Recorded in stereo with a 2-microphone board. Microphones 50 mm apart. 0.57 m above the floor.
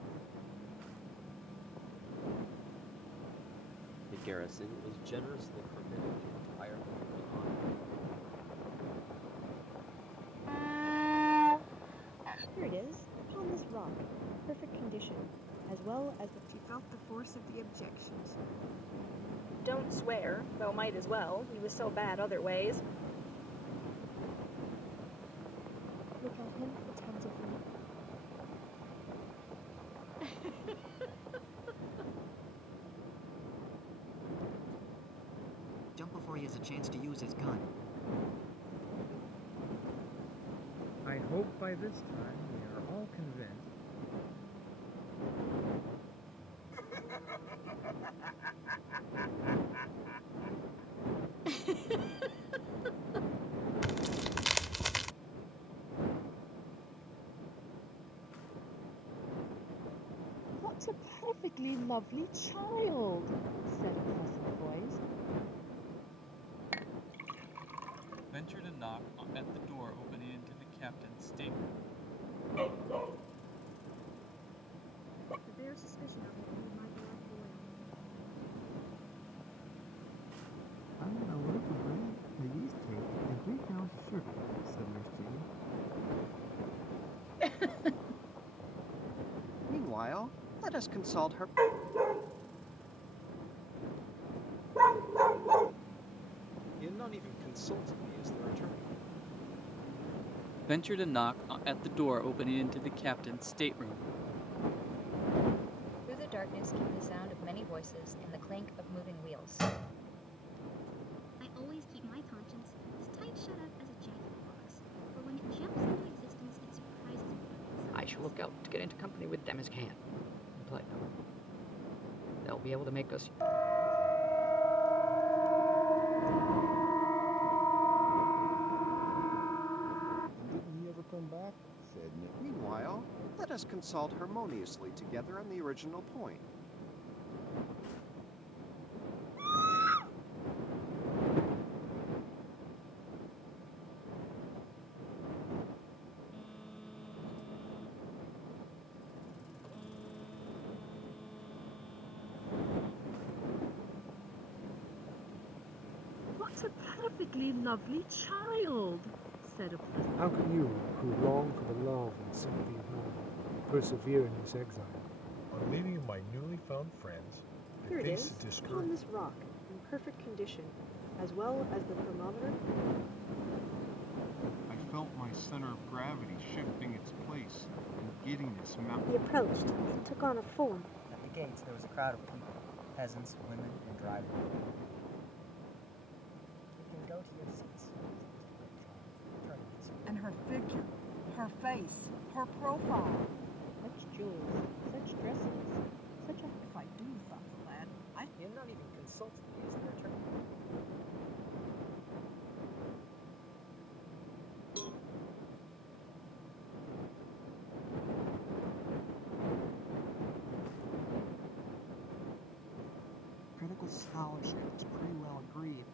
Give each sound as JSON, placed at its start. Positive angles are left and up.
{"t": 4.1, "sound": "a man speaking", "side_deg": -25}
{"t": 10.5, "sound": "a shout", "side_deg": -30}
{"t": 12.6, "sound": "a woman speaking", "side_deg": -50}
{"t": 16.5, "sound": "a woman speaking", "side_deg": 65}
{"t": 19.6, "sound": "a woman speaking", "side_deg": 55}
{"t": 26.2, "sound": "a woman speaking", "side_deg": -70}
{"t": 30.2, "sound": "a giggle", "side_deg": -20}
{"t": 36.0, "sound": "a man speaking", "side_deg": -5}
{"t": 41.0, "sound": "a man speaking", "side_deg": 65}
{"t": 46.7, "sound": "laughter", "side_deg": 70}
{"t": 51.5, "sound": "a giggle", "side_deg": -5}
{"t": 53.8, "sound": "tearing paper", "side_deg": 0}
{"t": 60.5, "sound": "a woman speaking", "side_deg": 85}
{"t": 66.7, "sound": "a clink", "side_deg": -50}
{"t": 68.3, "sound": "a man speaking", "side_deg": -5}
{"t": 72.6, "sound": "a dog barking", "side_deg": -15}
{"t": 75.5, "sound": "a woman speaking", "side_deg": 80}
{"t": 81.0, "sound": "a man speaking", "side_deg": 70}
{"t": 87.4, "sound": "a giggle", "side_deg": 20}
{"t": 89.7, "sound": "a man speaking", "side_deg": 20}
{"t": 91.6, "sound": "a dog barking", "side_deg": -65}
{"t": 96.8, "sound": "a man speaking", "side_deg": 0}
{"t": 100.7, "sound": "a man speaking", "side_deg": 10}
{"t": 106.1, "sound": "a woman speaking", "side_deg": 25}
{"t": 109.6, "sound": "a door slam", "side_deg": 10}
{"t": 111.4, "sound": "a woman speaking", "side_deg": -15}
{"t": 117.9, "sound": "a man speaking", "side_deg": 30}
{"t": 123.4, "sound": "a siren", "side_deg": 65}
{"t": 130.4, "sound": "a man speaking", "side_deg": -85}
{"t": 132.4, "sound": "a man speaking", "side_deg": 0}
{"t": 139.4, "sound": "a scream", "side_deg": -50}
{"t": 146.3, "sound": "a phone buzzing", "side_deg": 15}
{"t": 156.3, "sound": "a woman speaking", "side_deg": -50}
{"t": 160.2, "sound": "a man speaking", "side_deg": -55}
{"t": 165.5, "sound": "a man speaking", "side_deg": 60}
{"t": 167.9, "sound": "a woman speaking", "side_deg": 5}
{"t": 174.7, "sound": "a man speaking", "side_deg": 25}
{"t": 179.1, "sound": "a woman speaking", "side_deg": 50}
{"t": 181.1, "sound": "a man speaking", "side_deg": -65}
{"t": 186.8, "sound": "a man speaking", "side_deg": -75}
{"t": 190.1, "sound": "a woman speaking", "side_deg": -30}
{"t": 193.8, "sound": "a woman speaking", "side_deg": -55}
{"t": 196.6, "sound": "a woman speaking", "side_deg": -40}
{"t": 198.4, "sound": "a man speaking", "side_deg": -55}
{"t": 204.8, "sound": "a cowbell", "side_deg": -35}
{"t": 213.6, "sound": "a woman speaking", "side_deg": 80}